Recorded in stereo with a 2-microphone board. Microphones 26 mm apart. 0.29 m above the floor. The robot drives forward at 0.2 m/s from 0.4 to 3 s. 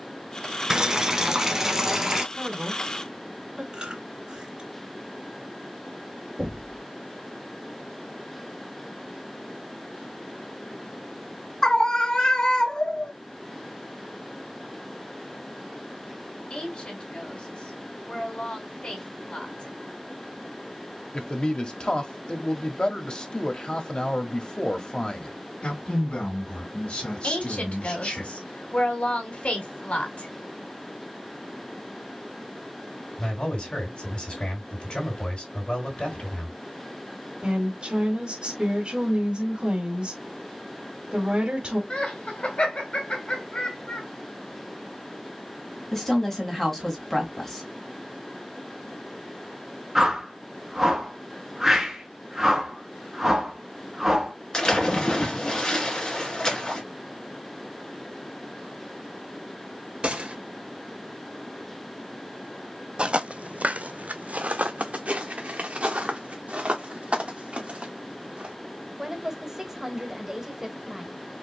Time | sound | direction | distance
0.7 | boiling | 25° right (ahead or behind) | 0.9 m
2.3 | a man speaking | 40° right (ahead or behind) | 3 m
3.7 | chewing | 30° right (ahead or behind) | 3.5 m
6.4 | knocking | 50° right (ahead or behind) | 3 m
11.6 | a scream | 30° left (ahead or behind) | 1.2 m
16.5 | a woman speaking | 40° left (ahead or behind) | 3 m
21.1 | a man speaking | 35° left (ahead or behind) | 1.1 m
25.6 | a man speaking | 50° left (ahead or behind) | 3 m
27.2 | a woman speaking | 60° left (ahead or behind) | 2 m
33.2 | a man speaking | 40° left (ahead or behind) | 3.5 m
37.4 | a woman speaking | 35° right (ahead or behind) | 1.8 m
41.9 | laughter | 45° left (ahead or behind) | 2 m
45.9 | a woman speaking | 10° left (ahead or behind) | 1.6 m
50.0 | a whoosh | 10° right (ahead or behind) | 2 m
54.5 | a splash | 25° left (ahead or behind) | 2 m
60.0 | a gunshot | 45° right (ahead or behind) | 3 m
63.0 | footsteps | 35° right (ahead or behind) | 0.6 m
69.0 | a woman speaking | 20° right (ahead or behind) | 1.3 m